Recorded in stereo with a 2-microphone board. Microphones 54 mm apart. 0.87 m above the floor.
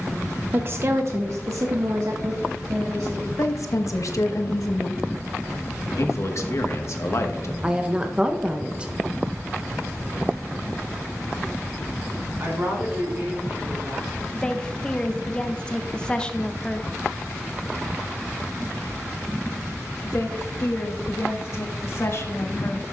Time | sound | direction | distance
0.5 | a woman speaking | 40° right (ahead or behind) | 0.5 m
3.4 | a woman speaking | 65° left (ahead or behind) | 1.1 m
6.0 | a man speaking | 55° left (ahead or behind) | 1.2 m
7.6 | a woman speaking | 20° right (ahead or behind) | 0.6 m
12.4 | a woman speaking | 45° right (ahead or behind) | 3 m
14.3 | a woman speaking | 15° left (ahead or behind) | 0.7 m
20.0 | a woman speaking | 55° left (ahead or behind) | 1.3 m